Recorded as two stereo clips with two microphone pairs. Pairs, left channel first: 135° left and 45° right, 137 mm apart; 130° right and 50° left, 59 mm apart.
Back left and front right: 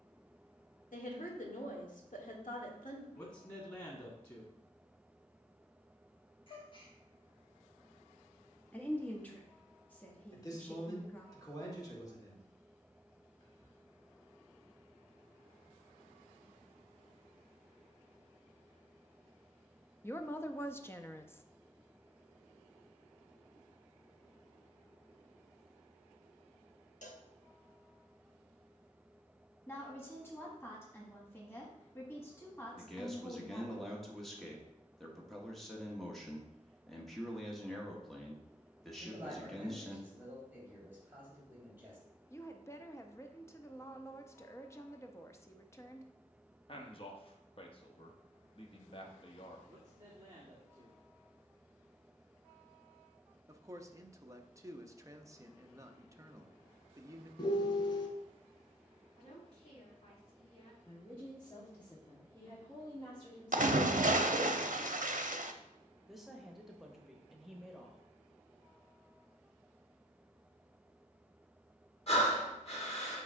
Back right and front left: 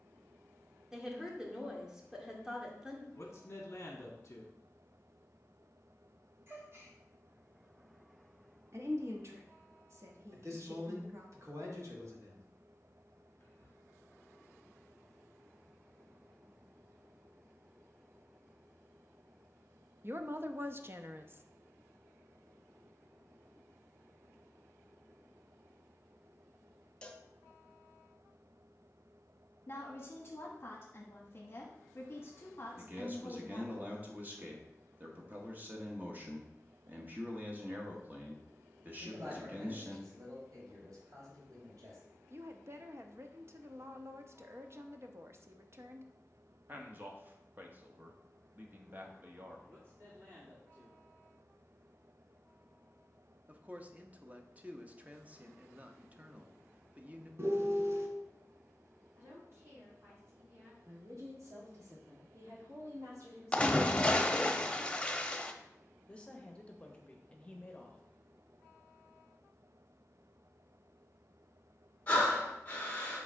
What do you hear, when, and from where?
0.9 s a woman speaking: 130° left, 1.7 m
3.1 s a man speaking: 165° right, 1.6 m
6.5 s a gasp: 90° left, 1.7 m
8.7 s a woman speaking: 60° left, 1.2 m
10.3 s a man speaking: 75° left, 2.0 m
13.4 s whispering: 175° right, 2 m
20.0 s a woman speaking: 75° left, 0.5 m
27.0 s a cowbell: 155° left, 0.8 m
29.7 s a woman speaking: 160° right, 1.3 m
32.8 s a man speaking: 50° left, 1.2 m
39.0 s a man speaking: 30° left, 3.5 m
42.3 s a woman speaking: 75° left, 0.7 m
46.7 s a man speaking: 100° left, 1.1 m
49.7 s a man speaking: 25° left, 1.8 m
53.5 s a man speaking: 10° left, 0.6 m
57.4 s a piano: 85° left, 1.2 m
59.2 s a woman speaking: 100° left, 2 m
60.9 s a woman speaking: 60° left, 1.6 m
63.5 s a splash: 55° right, 0.6 m
66.1 s a woman speaking: 130° right, 1.0 m
72.1 s breathing: 165° left, 1.8 m